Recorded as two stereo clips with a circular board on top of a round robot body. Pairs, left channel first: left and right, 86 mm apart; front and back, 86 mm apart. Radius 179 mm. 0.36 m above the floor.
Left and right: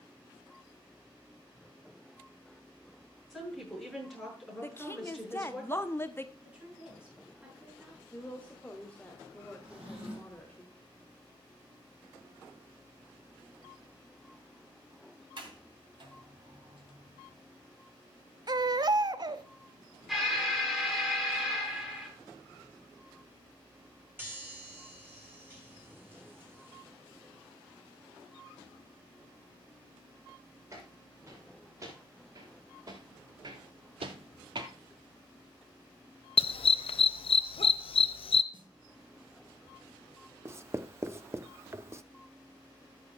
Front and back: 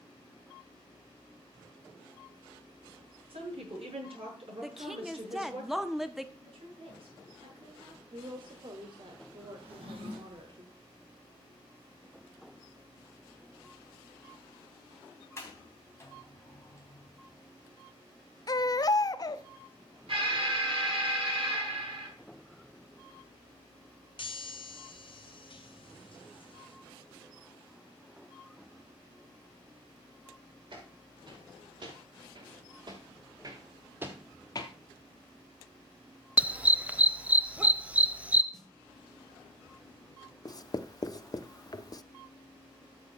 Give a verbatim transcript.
Some people even talked about the king is dead. Wife. Long live the... We will suppose that the Lord can have a moderate.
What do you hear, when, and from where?
3.3 s a woman speaking: 175° left, 8.5 m
4.6 s a woman speaking: 95° left, 1.5 m
6.4 s a woman speaking: 170° right, 7 m
8.1 s a woman speaking: 165° left, 2 m
9.6 s a drawer: 170° right, 6 m
15.4 s a sliding door: 60° right, 3 m
18.5 s a baby crying: 50° right, 0.7 m
20.1 s an alarm: straight behind, 5 m
24.2 s a chime: 20° right, 3.5 m
30.7 s footsteps: 145° right, 6 m; by 34.8 s 25° right, 0.8 m
36.4 s a dog barking: 105° left, 0.8 m
38.5 s a snare drum: 85° right, 1.8 m
40.5 s writing: 35° right, 1.0 m